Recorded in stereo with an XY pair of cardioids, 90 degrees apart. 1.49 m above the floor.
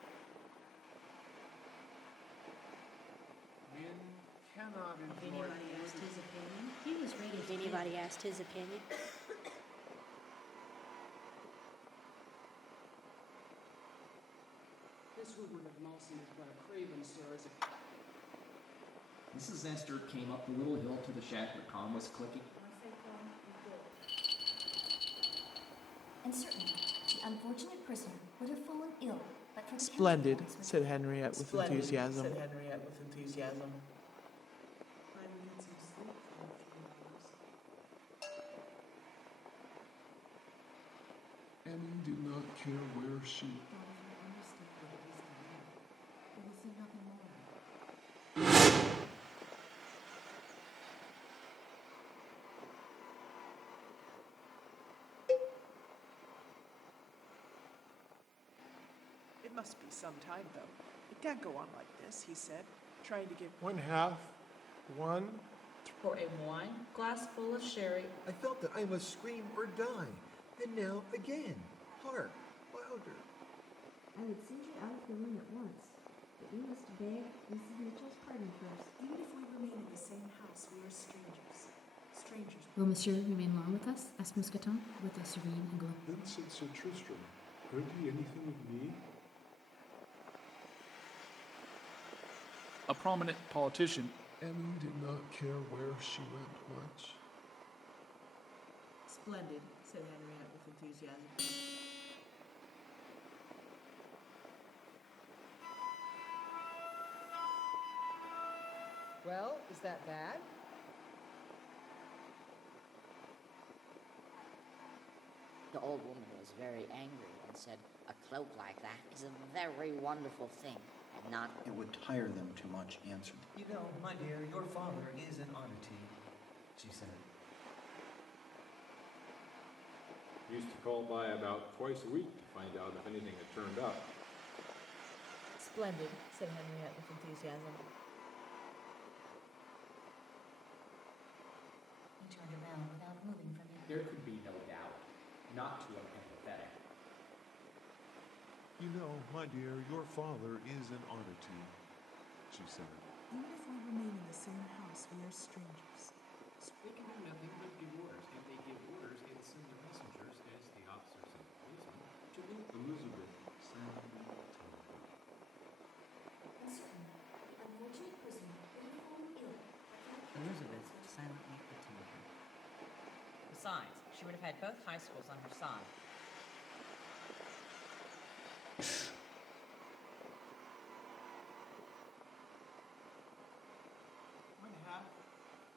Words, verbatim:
Men cannot enjoy. Anybody asked his opinion? He was ready. If anybody asked his opinion. This Hubert of Malson is but a craven, sir. Is it? Missus Esther came up the little hill to the shack where Tom was clicking. And certainly, the unfortunate prisoner would have fallen ill, but for Splendid, said Henriette with Splendid, enthusiasm. said Henriette with enthusiasm. I will get some sleep for a few hours. Annie did not care where she... We will see nothing more. It must be some time, though. It can't go on like this, he said, trying to give... One half, one... For a wine glass full of sherry. I felt that I must scream or die. And now again. Hark, louder. I would send you out of the room at once. But we must beg Missus Mitchell's pardon first. Even if we remain in the same house, we are strangers. Strangers. Will Monsieur remain long with us? asked Mousqueton, with a serene and glow. Then said Sir Tristram, heard ye anything of me? A prominent politician. Emmy did not care where she went much. Splendid, said Henriette with enthusiasm. Well, is that bad? The old woman was very angry and said, a cloak like that is a very wonderful thing, and not... It would tire them too much, answered. You know, my dear, your father is an oddity, she said. Used to call by about twice a week to find out if anything had turned up. Splendid, said Henriette with enthusiasm. He turned around without moving from him. There could be no doubt, not to an empathetic. You know, my dear, your father is an oddity, she said. Even if we remain in the same house, we are strangers. They can do nothing but give orders, and they give orders and send the messengers as the officers and policemen to meet Elizabeth Sandy Temple. And certainly, the unfortunate prisoner will have fallen ill. Elizabeth silently attended her. Besides, she would have had both high schools on her side. One half,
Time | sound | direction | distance
3.7 | a man speaking | 60° left | 1.2 m
5.1 | a woman speaking | 60° left | 3 m
7.3 | a woman speaking | 20° right | 0.8 m
8.9 | a cough | 70° left | 2 m
15.2 | a woman speaking | 70° left | 1.9 m
17.6 | a clap | 45° left | 1.8 m
19.3 | a man speaking | 50° left | 2 m
22.5 | a woman speaking | 65° left | 5 m
23.9 | a rattle | 55° left | 1.5 m
26.2 | a woman speaking | 65° left | 3 m
29.8 | a woman speaking | 50° left | 0.6 m
31.3 | a woman speaking | 70° left | 3 m
35.1 | a woman speaking | 70° left | 5 m
38.2 | a bell | 65° left | 3 m
41.6 | a woman speaking | 50° left | 2.0 m
43.7 | a woman speaking | 60° left | 3 m
48.4 | a whoosh | 45° right | 0.9 m
55.3 | a cowbell | 20° left | 0.8 m
59.4 | a woman speaking | 60° right | 0.8 m
63.6 | a man speaking | 30° right | 0.8 m
66.0 | a woman speaking | 65° left | 2.5 m
68.3 | a man speaking | 10° left | 0.9 m
74.2 | a woman speaking | 50° left | 2.0 m
79.0 | a woman speaking | 65° left | 3.5 m
82.8 | a woman speaking | 50° left | 2.0 m
86.0 | a man speaking | 70° left | 1.8 m
92.9 | a man speaking | 15° right | 0.6 m
94.4 | a woman speaking | 20° left | 1.0 m
99.1 | a woman speaking | 55° left | 2.5 m
101.4 | a guitar | 70° left | 5 m
105.6 | a flute | 70° left | 6 m
109.2 | a woman speaking | 25° left | 1.1 m
115.7 | a man speaking | 55° right | 0.9 m
121.7 | a man speaking | 70° left | 1.5 m
123.6 | a man speaking | 65° left | 3 m
130.5 | a man speaking | 55° left | 1.4 m
135.6 | a woman speaking | 25° right | 0.9 m
142.2 | a woman speaking | 70° left | 3 m
143.9 | a man speaking | 65° left | 3.5 m
148.8 | a man speaking | 65° left | 0.8 m
153.3 | a woman speaking | 35° left | 1.5 m
156.8 | a man speaking | 65° left | 3.5 m
162.7 | a man speaking | 65° left | 4 m
166.6 | a woman speaking | 70° left | 4.5 m
170.3 | a man speaking | 35° left | 1.4 m
173.5 | a woman speaking | 50° left | 1.7 m
178.8 | breathing | 40° left | 0.8 m
184.6 | a man speaking | 55° left | 2.5 m